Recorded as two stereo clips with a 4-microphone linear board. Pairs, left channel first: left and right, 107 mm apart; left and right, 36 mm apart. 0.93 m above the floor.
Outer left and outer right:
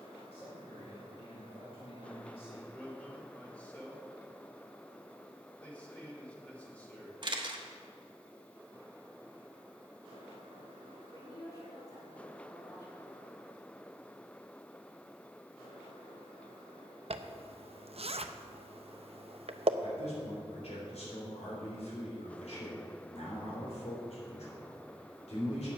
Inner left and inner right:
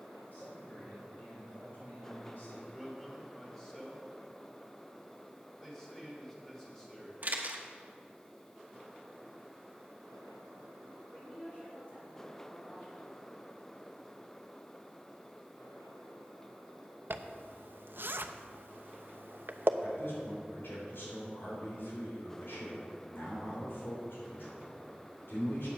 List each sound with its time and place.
0.3 s a man speaking: 60° left (ahead or behind), 2 m
2.7 s a man speaking: 15° left (ahead or behind), 2.5 m
7.2 s a camera shutter: 45° right (ahead or behind), 1.1 m
11.1 s a woman speaking: 35° left (ahead or behind), 4 m
17.1 s a zipper: 65° right (ahead or behind), 0.5 m
19.8 s a man speaking: 75° left (ahead or behind), 3 m